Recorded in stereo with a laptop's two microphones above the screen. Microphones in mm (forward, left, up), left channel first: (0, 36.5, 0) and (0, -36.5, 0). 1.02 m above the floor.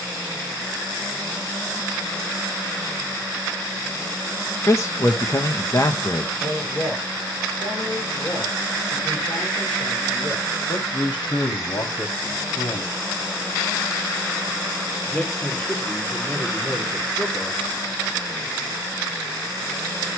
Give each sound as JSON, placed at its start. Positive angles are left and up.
{"t": 4.7, "sound": "a man speaking", "side_deg": 40, "distance_m": 1.0}
{"t": 6.4, "sound": "a man speaking", "side_deg": 70, "distance_m": 7.5}
{"t": 10.7, "sound": "a man speaking", "side_deg": 75, "distance_m": 1.8}
{"t": 15.1, "sound": "a man speaking", "side_deg": 10, "distance_m": 2.5}